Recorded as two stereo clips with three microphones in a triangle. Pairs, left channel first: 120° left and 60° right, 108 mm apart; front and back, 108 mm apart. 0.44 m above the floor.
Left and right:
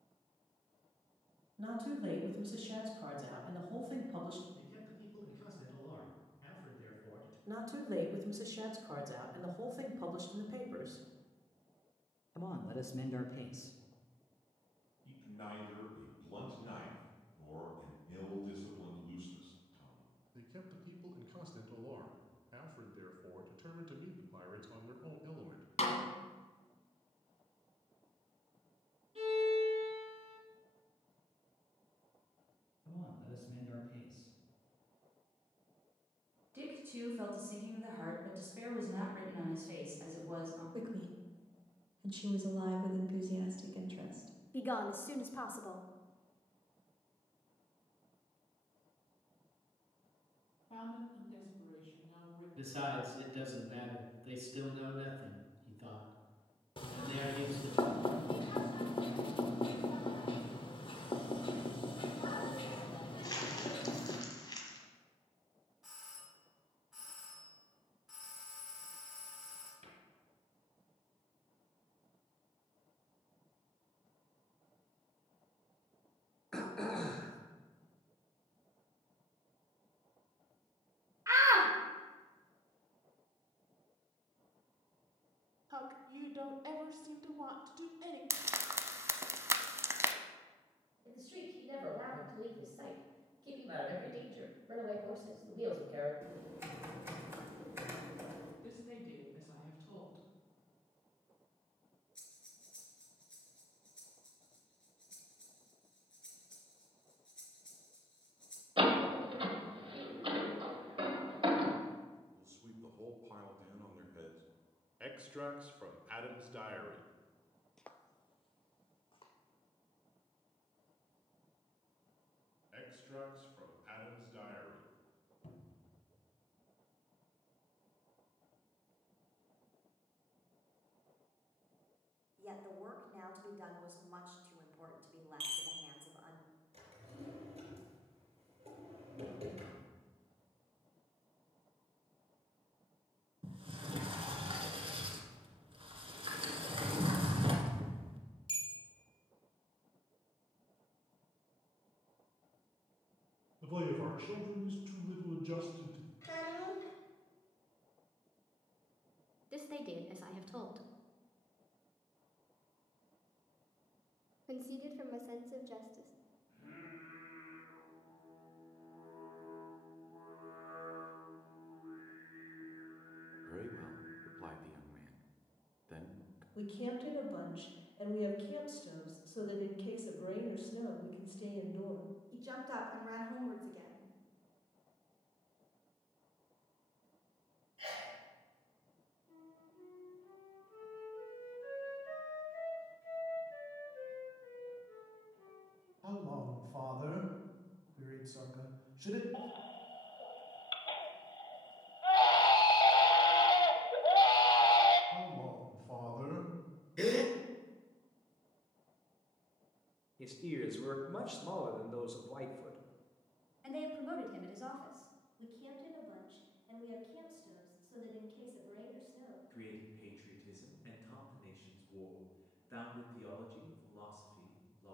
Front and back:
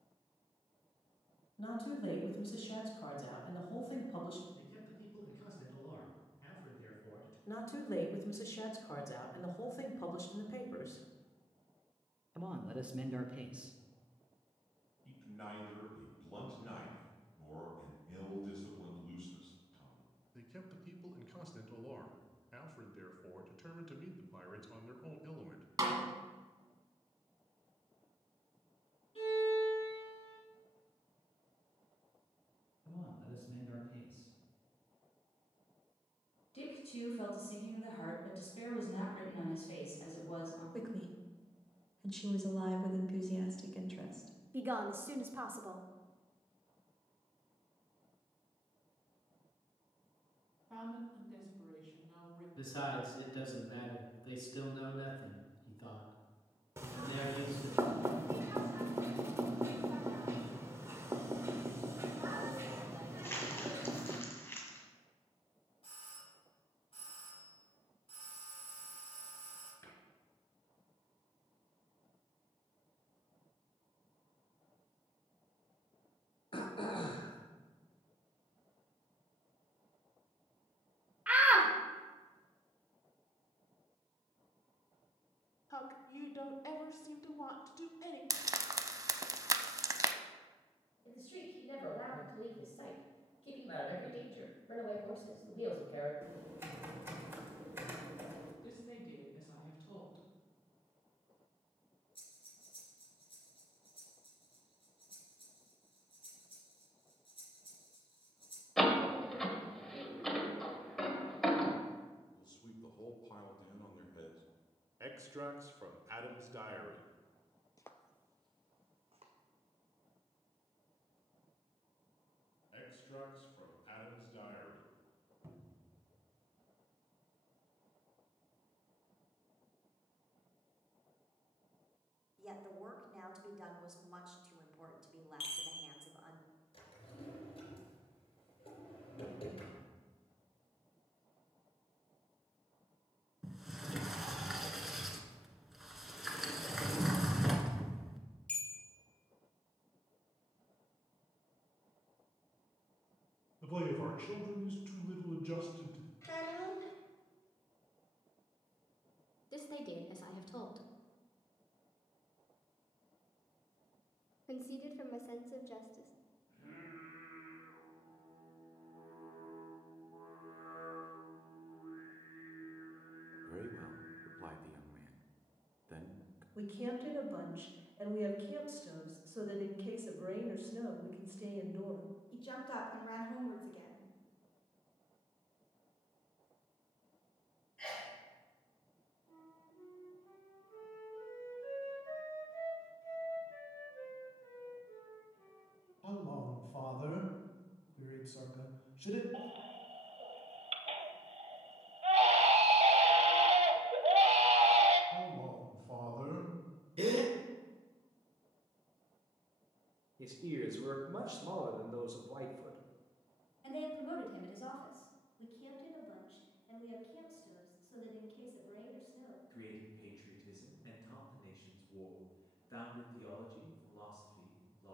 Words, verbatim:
Not too late with Missus Shadd's cards out and the whole thing published. They kept the people in constant alarm. Alfred, therefore. Not too late with Missus Shadd's cards out and the whole thing published in the papers. Come on, let us mend our pace. Keep neither a blunt knife nor an ill-disciplined looseness tongue. They kept the people in constant alarm. Alfred, therefore, determined to meet the pirates on their own element. Come on, let us mend our pace. Dick, too, felt a sinking of the heart, but despair was not written on his face as it was on... Quickly, and she was alive with enthusiastic interest. Be gone as soon as possible. Famine and desperation now written. Besides, it doesn't matter. They still know nothing, he thought. And there he is. Huck, you don't ever seem to want to do anything. In the street, he never allowed him to leave his sight, keep him out of every danger. Runaway horses, the wheels will carry. This they did as I have told. We'll sweep the whole pile down on their heads. Extracts from Adam's diary. Extracts from Adam's diary. Yet the work now to be done was much too important to be left in the hands of un... The play of our children is too little adjusted to... This they did as I have told. Conceded from a sense of justice. Very well, replied the young man. Then... We camped in a bunch, and we have camp stoves, so that in case of rain or snow, we can stay indoors. He jumped up and ran homewards again. How long, Father? queried Sarka. Should it... How long, Father? His ears were much smaller than those of Whitefoot. And they had promoted him at his office. We camped in a bunch, and we have camp stoves, so that in case of rain or snow... Creating patriotism and taught the nation's war, founded theology, philosophy,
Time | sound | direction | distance
1.6 | a woman speaking | 25° right | 3 m
4.5 | a man speaking | 60° left | 4.5 m
7.5 | a woman speaking | 35° right | 1.2 m
12.3 | a man speaking | 115° left | 0.9 m
15.1 | a man speaking | 80° left | 2.5 m
20.3 | a man speaking | 90° right | 1.3 m
25.8 | a snare drum | 125° left | 1.7 m
29.1 | a violin | 30° right | 3 m
32.9 | a man speaking | 70° left | 4.5 m
36.5 | a woman speaking | 10° left | 3 m
40.7 | a woman speaking | 85° right | 1.7 m
44.5 | a woman speaking | 155° left | 0.8 m
50.7 | a woman speaking | 95° left | 3.5 m
52.6 | a man speaking | 45° right | 2.5 m
56.8 | knocking | 125° left | 0.7 m
63.2 | crumpling | 65° left | 1.5 m
65.8 | a doorbell | 25° left | 3.5 m
69.8 | a cupboard door | 60° right | 2.5 m
76.5 | throat clearing | 35° left | 1.4 m
81.3 | a shout | 110° right | 1.2 m
85.7 | a woman speaking | 35° right | 1.0 m
88.3 | frying | 120° right | 0.5 m
91.0 | a woman speaking | 15° right | 2 m
96.2 | typing on a keyboard | 120° right | 1.9 m
98.6 | a woman speaking | 45° left | 4.5 m
102.2 | breathing | 35° left | 3 m
108.8 | a door slam | 90° right | 1.6 m
112.3 | a man speaking | 10° right | 1.4 m
115.0 | a man speaking | 135° right | 1.0 m
117.8 | footsteps | 35° left | 0.5 m
122.7 | a man speaking | 20° left | 2.5 m
125.4 | a cupboard door | 115° left | 1.2 m
132.4 | a woman speaking | 105° right | 1.4 m
135.4 | a chime | 30° right | 1.2 m
136.7 | a drawer | 35° right | 3.5 m
143.4 | a sliding door | 95° right | 1.2 m
148.5 | a bell | 75° left | 1.9 m
153.6 | a man speaking | 60° right | 1.6 m
156.2 | a child speaking | 60° left | 1.2 m
159.5 | a woman speaking | 15° left | 1.0 m
164.5 | a woman speaking | 35° right | 0.8 m
166.5 | singing | 55° left | 4 m
173.5 | a man speaking | 130° right | 0.8 m
176.6 | a woman speaking | 115° left | 1.9 m
182.3 | a woman speaking | 15° right | 1.6 m
187.8 | a sneeze | 75° right | 1.8 m
189.3 | a flute | 55° left | 3 m
196.0 | a man speaking | 5° right | 2 m
199.3 | a baby crying | 165° left | 0.7 m
205.1 | a man speaking | 135° right | 1.8 m
207.0 | a gasp | 150° right | 1.6 m
210.2 | a man speaking | 155° right | 0.9 m
213.6 | a woman speaking | 25° left | 2 m
215.4 | a woman speaking | 20° right | 3.5 m
219.5 | a man speaking | 55° left | 4 m